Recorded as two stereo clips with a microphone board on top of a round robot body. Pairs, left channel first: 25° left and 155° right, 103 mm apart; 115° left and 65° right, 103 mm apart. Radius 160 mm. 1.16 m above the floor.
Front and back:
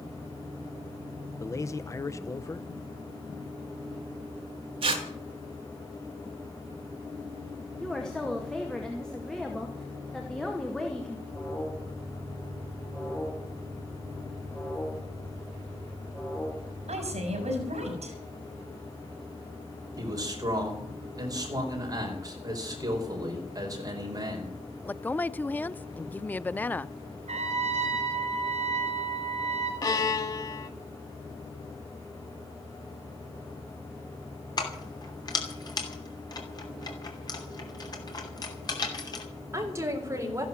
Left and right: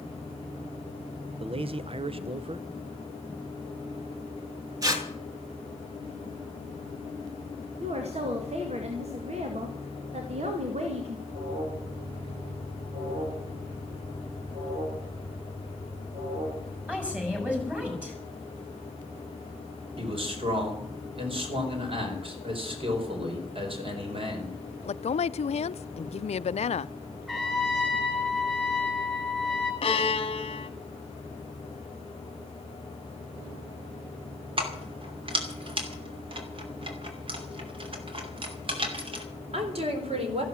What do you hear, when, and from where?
1.4 s a man speaking: 40° right, 0.8 m
4.8 s tearing paper: 125° right, 1.5 m
7.8 s a woman speaking: 60° right, 2 m
11.3 s an alarm: 55° right, 8 m
16.9 s a woman speaking: 145° right, 5 m
20.0 s a man speaking: 100° right, 5 m
24.9 s a woman speaking: 95° left, 0.5 m
27.3 s a trumpet: 155° right, 4 m
29.8 s a violin: 75° left, 1.3 m
34.6 s keys jangling: 30° right, 2.5 m
39.5 s a woman speaking: 95° right, 3.5 m